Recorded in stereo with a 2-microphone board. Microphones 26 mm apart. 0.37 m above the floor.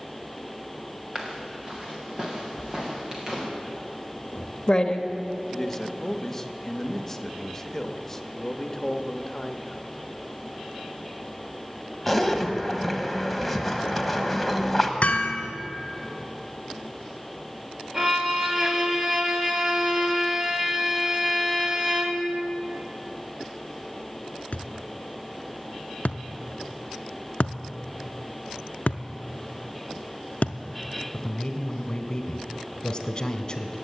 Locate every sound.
1.1 s footsteps: 30° right (ahead or behind), 2.5 m; by 3.4 s 20° right (ahead or behind), 6 m
2.6 s writing: 30° left (ahead or behind), 0.9 m
5.5 s a man speaking: 15° left (ahead or behind), 0.8 m
8.3 s a man speaking: 20° left (ahead or behind), 0.9 m
12.1 s a zipper: 5° left (ahead or behind), 1.2 m
15.0 s hammering: 60° left (ahead or behind), 1.7 m
17.9 s a violin: 20° right (ahead or behind), 1.4 m
24.5 s a thud: 75° left (ahead or behind), 0.6 m
31.1 s a man speaking: 30° left (ahead or behind), 1.2 m